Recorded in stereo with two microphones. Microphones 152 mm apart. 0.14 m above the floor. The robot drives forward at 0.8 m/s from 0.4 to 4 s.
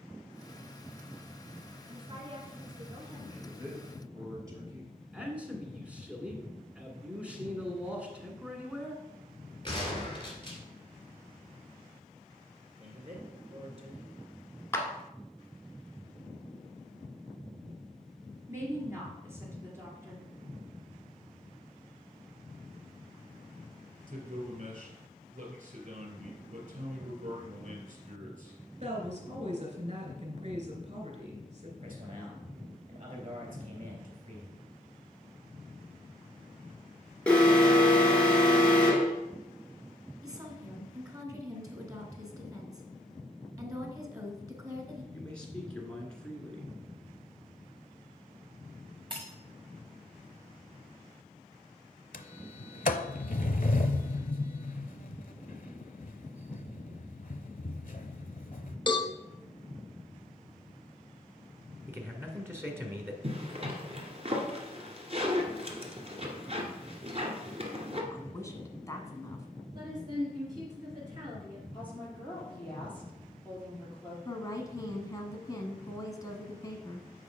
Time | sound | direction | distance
1.9 | a woman speaking | 40° right (ahead or behind) | 1.5 m
3.3 | a man speaking | 25° right (ahead or behind) | 3 m
5.1 | a man speaking | 10° right (ahead or behind) | 1.4 m
9.7 | a gunshot | 30° left (ahead or behind) | 2 m
12.8 | a man speaking | 45° right (ahead or behind) | 2.5 m
14.7 | a clap | 15° left (ahead or behind) | 1.2 m
18.5 | a woman speaking | 20° right (ahead or behind) | 2.5 m
24.1 | a man speaking | 60° right (ahead or behind) | 2.5 m
28.8 | a woman speaking | 50° right (ahead or behind) | 2.5 m
31.8 | a man speaking | 55° right (ahead or behind) | 2.5 m
37.3 | an alarm | 10° left (ahead or behind) | 1.7 m
40.2 | a woman speaking | 25° right (ahead or behind) | 1.5 m
45.1 | a man speaking | 5° left (ahead or behind) | 2 m
49.1 | breaking glass | 35° right (ahead or behind) | 1.6 m
52.1 | a sliding door | 70° left (ahead or behind) | 0.6 m
58.9 | a cowbell | 35° left (ahead or behind) | 0.8 m
61.9 | a man speaking | 15° right (ahead or behind) | 1.2 m
63.2 | a zipper | 45° right (ahead or behind) | 1.3 m
68.1 | a woman speaking | 20° left (ahead or behind) | 1.4 m
69.7 | a woman speaking | 30° right (ahead or behind) | 2 m
71.7 | a woman speaking | 10° left (ahead or behind) | 4 m
74.2 | a woman speaking | 20° left (ahead or behind) | 1.3 m